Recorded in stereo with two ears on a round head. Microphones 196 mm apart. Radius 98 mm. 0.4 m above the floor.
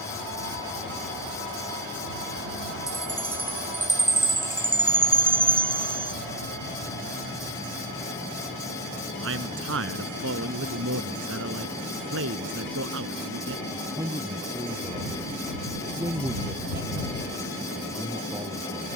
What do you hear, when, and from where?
2.9 s a chime: 10° right (ahead or behind)
9.2 s a man speaking: 60° right (ahead or behind)
13.7 s a man speaking: 15° right (ahead or behind)